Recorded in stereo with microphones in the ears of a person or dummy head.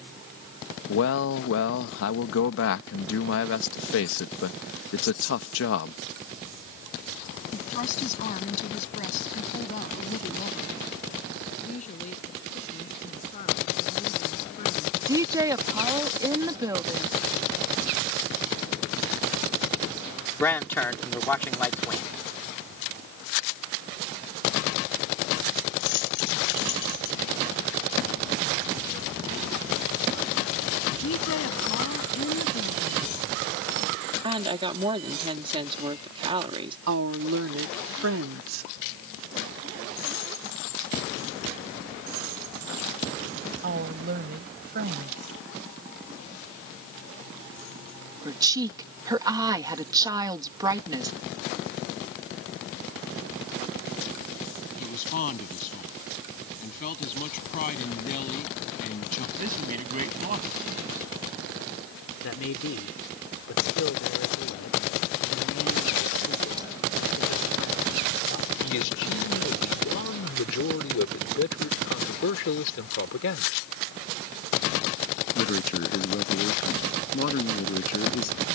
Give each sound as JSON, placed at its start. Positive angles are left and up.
{"t": 0.9, "sound": "a man speaking", "side_deg": 80}
{"t": 7.5, "sound": "a woman speaking", "side_deg": 45}
{"t": 11.6, "sound": "a woman speaking", "side_deg": 35}
{"t": 15.1, "sound": "a woman speaking", "side_deg": -20}
{"t": 20.4, "sound": "a man speaking", "side_deg": 10}
{"t": 25.8, "sound": "keys jangling", "side_deg": 65}
{"t": 31.0, "sound": "a woman speaking", "side_deg": 75}
{"t": 34.2, "sound": "a woman speaking", "side_deg": -25}
{"t": 36.9, "sound": "a woman speaking", "side_deg": -80}
{"t": 43.6, "sound": "a woman speaking", "side_deg": -55}
{"t": 48.2, "sound": "a woman speaking", "side_deg": -20}
{"t": 54.8, "sound": "a man speaking", "side_deg": 50}
{"t": 59.4, "sound": "a man speaking", "side_deg": -45}
{"t": 62.2, "sound": "a man speaking", "side_deg": 75}
{"t": 68.6, "sound": "a man speaking", "side_deg": 75}
{"t": 75.3, "sound": "a man speaking", "side_deg": 45}